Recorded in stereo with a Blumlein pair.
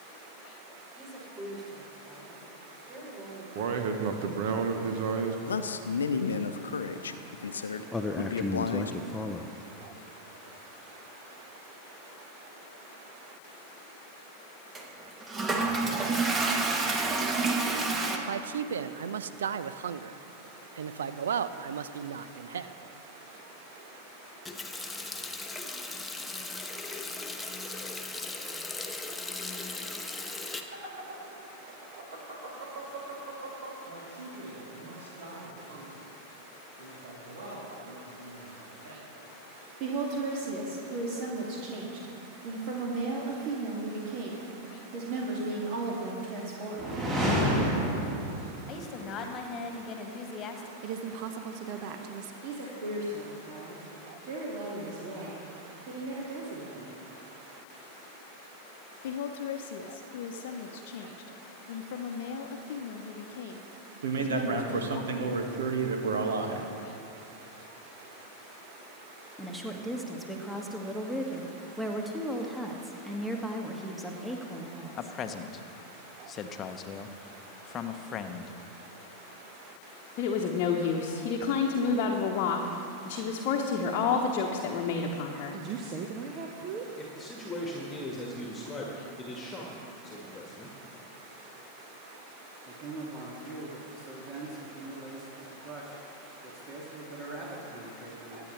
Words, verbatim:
Why had not the brown of his eyes? Thus many men of courage considered other afternoons like it follow. If I keep in, I must die with hunger. And if I go out, I must be knocked in head. Behold Tiresias, who his semblance changed, and from a male a female he became, his members being all of them transformed. I used to nod my head and get enthusiastic. It is impossible to go back to this easy. Very well in his way. He never hesitated. Behold Tiresias, who his semblance changed, and from a male a female he became. We made that round for something over thirty that were alive. In a short distance, we crossed a little river, where were two old huts, and nearby were heaps of acorn nuts. A present, said Trysdale, from a friend. But it was of no use. He declined to move out of the walk, and she was forced to hear all the jokes that were made upon her. Did you say that I have food? If the situation is as you describe it, it is shocking, said the president. The king upon you, so dense and place, but it scarcely put a rabbit.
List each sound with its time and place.
1.0 s a woman speaking: 20° right, 4 m
3.5 s a man speaking: 50° right, 1.1 m
5.5 s a man speaking: 70° left, 0.7 m
7.9 s a man speaking: 10° left, 0.6 m
14.8 s a toilet flushing: 15° right, 1.4 m
18.3 s a man speaking: 65° right, 0.6 m
24.4 s a running tap: 10° left, 0.9 m
30.7 s laughter: 55° right, 5 m
33.9 s a man speaking: 60° right, 3 m
39.8 s a woman speaking: 45° right, 2.5 m
46.8 s a whoosh: 25° right, 4 m
48.7 s a woman speaking: 30° left, 1.6 m
50.8 s a woman speaking: 45° right, 1.1 m
52.4 s a woman speaking: 45° right, 2 m
59.0 s a woman speaking: 55° left, 0.9 m
64.0 s a man speaking: 65° right, 1.7 m
69.4 s a woman speaking: 5° right, 1.7 m
75.0 s a man speaking: 25° left, 0.9 m
80.2 s a woman speaking: 40° left, 1.1 m
85.5 s a woman speaking: 30° right, 1.1 m
87.0 s a man speaking: 20° left, 1.7 m
92.7 s a man speaking: 30° right, 2.5 m